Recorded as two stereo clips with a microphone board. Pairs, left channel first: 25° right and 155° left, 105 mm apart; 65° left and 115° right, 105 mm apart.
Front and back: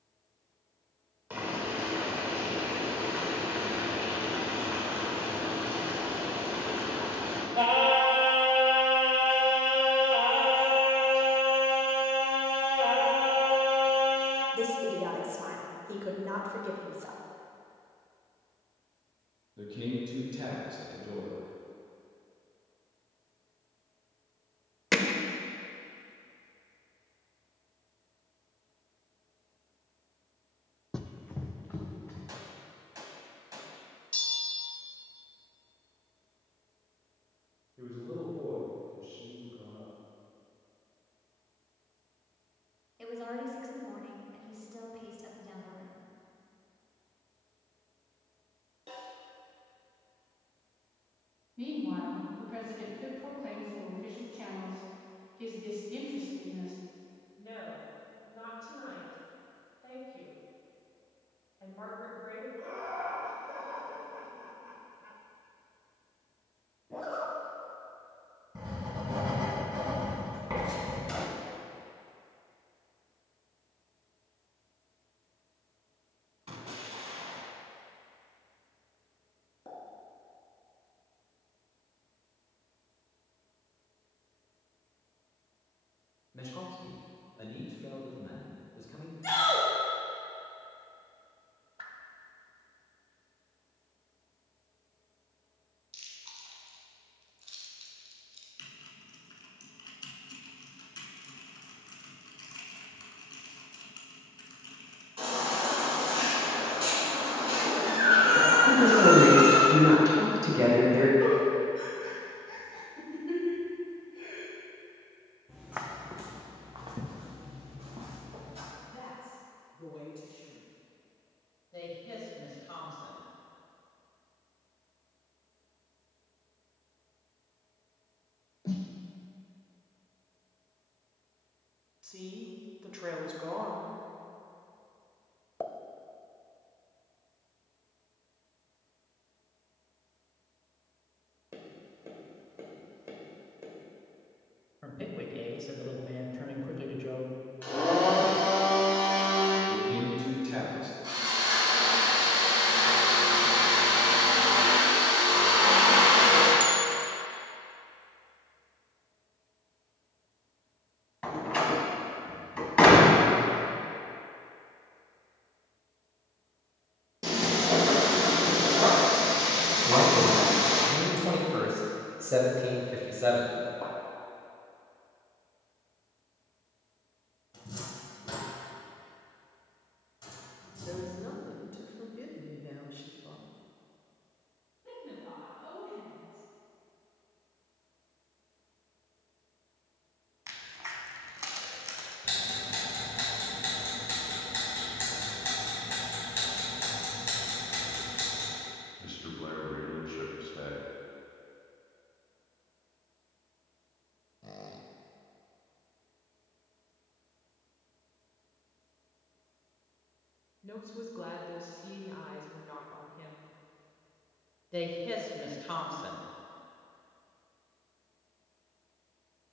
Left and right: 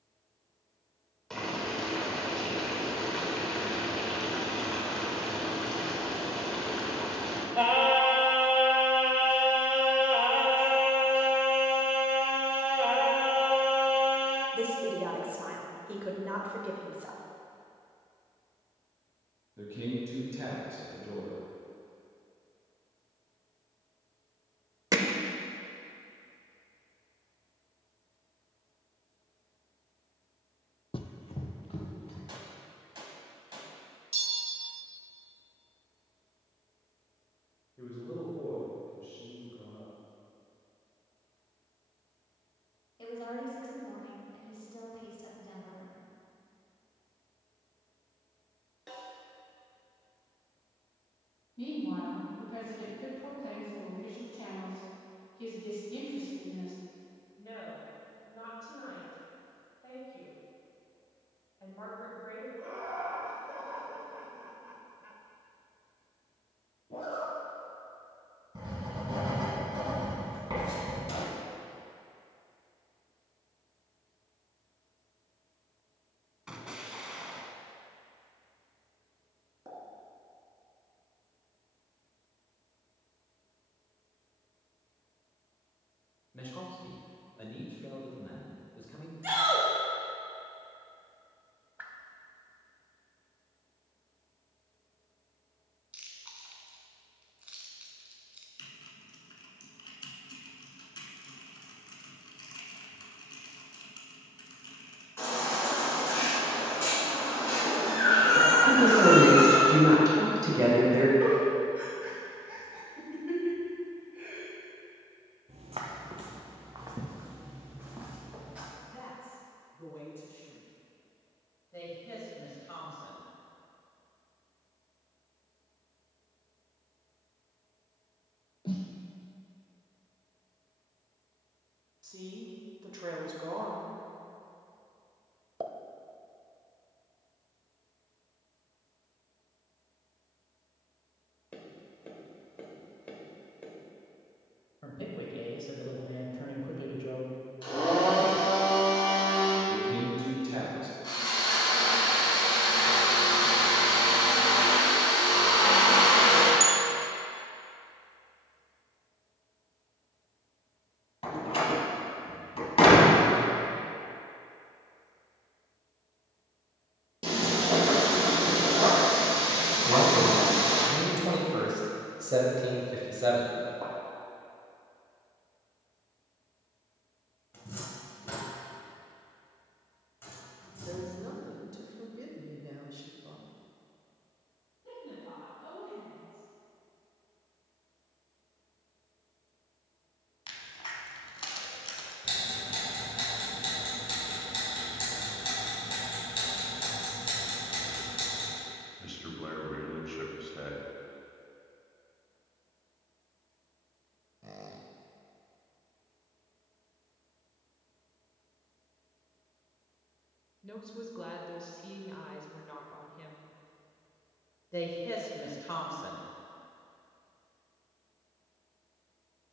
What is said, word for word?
This idiotic smile. He could not forgive himself. The king two taps at the door. He was a little boy, and she was grown up. It was already six in the morning, and he still paced up and down the room. Meanwhile, the president could proclaim through official channels his disinterestedness. No, not tonight. Thank you. And Margaret Brigg? Meshkovsky, a neat, frail little man, was coming... No! People so raised do not talk together, they're... That's the way to shoot. They hissed Miss Thompson. See? The trail is gone. From Pickwick, eh? Said the little man, turning quickly to Joe. The king two taps. London, June twenty-first, seventeen fifty-seven. There is nothing to forbid me now, she thought. Magnify, oh heavens! Mister Blair Breland shook his head. Noakes was glad those seeing eyes were not on him. They hissed Miss Thompson.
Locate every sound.
1.3 s boiling: 145° left, 1.3 m
7.5 s singing: 175° left, 1.0 m
14.5 s a woman speaking: 170° right, 1.0 m
19.6 s a man speaking: 175° right, 2 m
24.9 s hammering: 110° right, 0.6 m
30.9 s running footsteps: 65° left, 0.6 m; by 32.2 s 45° left, 2.5 m
32.3 s a gunshot: 150° right, 1.0 m
34.1 s a bell: 100° right, 0.6 m
37.8 s a man speaking: 120° left, 1.6 m
43.0 s a woman speaking: 70° left, 1.7 m
48.9 s a snare drum: 155° left, 2 m
51.6 s a woman speaking: 80° left, 2 m
57.4 s a woman speaking: 20° left, 2.5 m
62.6 s laughter: 165° right, 0.9 m
66.9 s a zipper: 60° left, 1.1 m
68.5 s writing: 155° right, 2.5 m
71.1 s a gunshot: 60° left, 0.8 m
76.5 s an explosion: 165° left, 0.7 m
79.7 s a pop: 55° right, 1.9 m
86.3 s a man speaking: 10° left, 1.3 m
89.2 s a shout: 60° right, 1.3 m
91.8 s a whoosh: 175° left, 0.8 m
95.9 s chewing: 170° left, 1.1 m
98.6 s typing on a keyboard: 25° left, 1.0 m
105.2 s a baby crying: 135° left, 3 m
108.7 s a woman speaking: 155° right, 1.8 m
111.2 s a giggle: 40° right, 2 m
115.5 s footsteps: 115° right, 1.1 m; by 118.7 s 170° left, 2.5 m
118.8 s a man speaking: straight ahead, 2.5 m
121.7 s a woman speaking: 15° left, 2 m
128.7 s a snare drum: 30° left, 1.4 m
132.0 s a woman speaking: 125° right, 1.2 m
135.6 s a pop: 90° right, 0.5 m
141.5 s tapping: 130° left, 1.3 m
144.8 s a man speaking: 60° left, 1.3 m
147.6 s a blender: 45° left, 3 m
149.7 s a man speaking: 125° right, 2 m
151.0 s sawing: 115° left, 2 m
156.6 s a bell: 125° right, 0.5 m
161.2 s a door slam: 55° left, 1.4 m
167.2 s frying: 150° right, 2 m
169.9 s a man speaking: 140° right, 1.3 m
173.8 s a thud: 60° right, 2.0 m
177.5 s a cupboard door: 5° left, 1.5 m
180.8 s a woman speaking: 80° right, 1.2 m
184.8 s a woman speaking: 45° left, 2 m
190.5 s a crack: 100° left, 1.0 m
192.2 s ticking: 45° left, 2.5 m
199.0 s a man speaking: 20° right, 1.4 m
204.4 s a squeak: 55° right, 0.6 m
210.6 s a woman speaking: straight ahead, 0.8 m
214.7 s a woman speaking: 45° left, 0.9 m